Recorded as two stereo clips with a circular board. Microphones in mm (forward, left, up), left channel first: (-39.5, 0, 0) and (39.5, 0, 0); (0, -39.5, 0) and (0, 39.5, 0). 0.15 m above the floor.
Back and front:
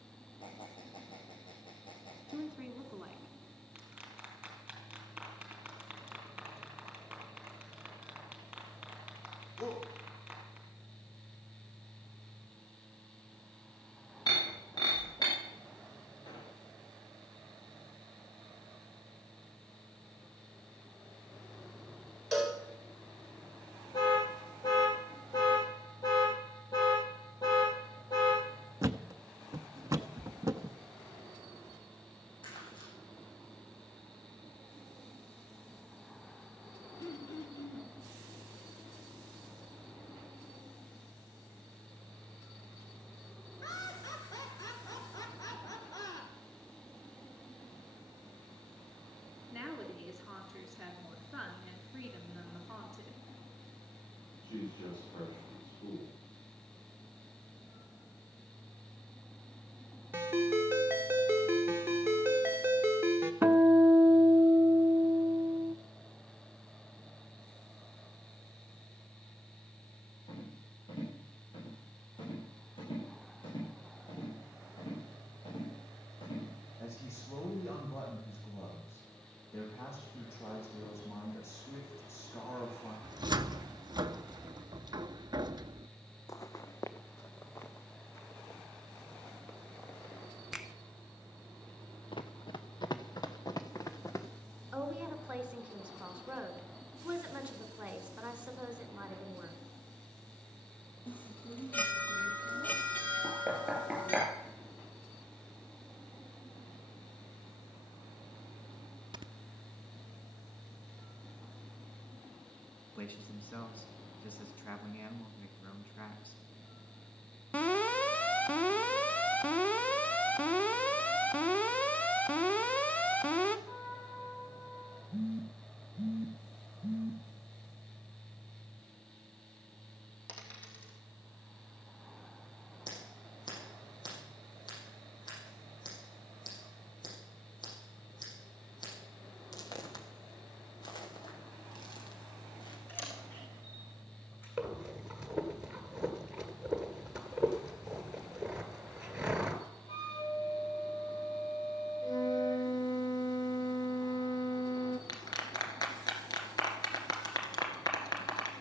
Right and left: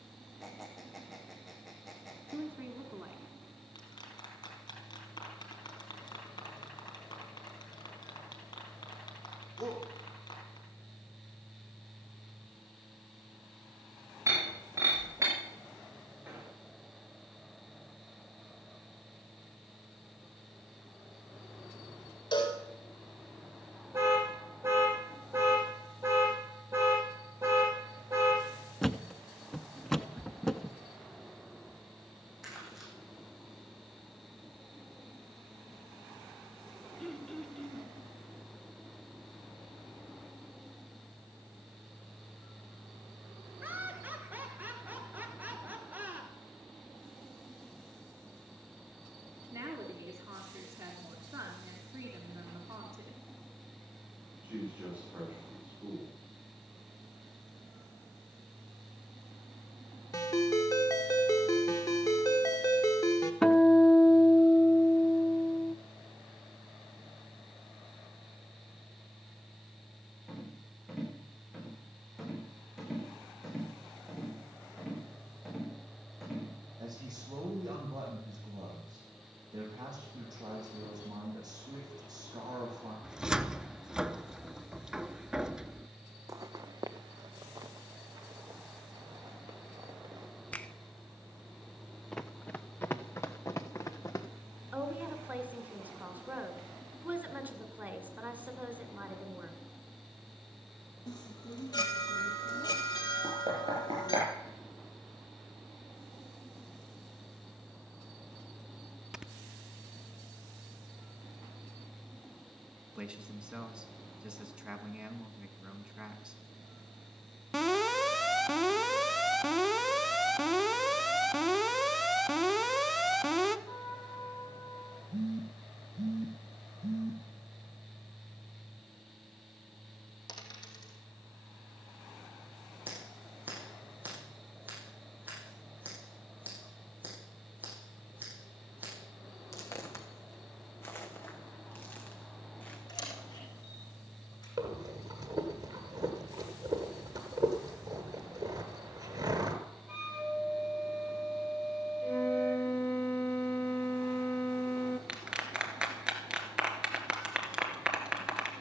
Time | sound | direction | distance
0.4 | a squeak | straight behind | 3.5 m
2.3 | a woman speaking | 65° left | 1.4 m
3.8 | a clap | 80° right | 4 m
9.6 | a shout | 125° left | 7.5 m
14.3 | breaking glass | 145° left | 9 m
16.2 | an explosion | 160° left | 9 m
22.3 | a cowbell | 90° right | 4.5 m
23.9 | an alarm | 145° left | 5 m
28.8 | a thud | 10° right | 0.6 m
32.4 | crumpling | 175° left | 9 m
37.0 | throat clearing | 165° right | 1.5 m
43.6 | laughter | 150° left | 3 m
49.5 | a woman speaking | 95° left | 2 m
54.4 | a man speaking | 160° left | 10 m
60.1 | a ringtone | 60° right | 1.2 m
63.4 | a guitar | 25° right | 1.0 m
70.3 | a rattle | 175° right | 8 m
76.8 | a man speaking | 130° left | 7 m
83.0 | a cupboard door | 10° left | 0.6 m
86.3 | footsteps | 135° left | 0.5 m
90.5 | a finger snap | 80° right | 0.8 m
92.1 | running footsteps | 170° right | 0.9 m
94.7 | a woman speaking | 55° left | 1.7 m
101.1 | a chime | 115° right | 1.6 m
103.2 | knocking | 80° left | 3.5 m
109.1 | snoring | 10° left | 0.6 m
113.0 | a man speaking | 150° left | 1.7 m
117.5 | an alarm | 175° right | 0.7 m
123.7 | a trumpet | 130° right | 6.5 m
125.1 | a phone buzzing | 70° left | 2.5 m
130.3 | a dropped coin | 110° right | 3 m
132.9 | scissors | 155° left | 7 m
139.5 | footsteps | 140° right | 2 m
142.9 | a camera shutter | 115° right | 4 m
144.6 | breathing | 75° left | 1.7 m
149.9 | a flute | 165° left | 6.5 m
152.0 | a flute | 145° right | 0.9 m
155.1 | a clap | 165° left | 2 m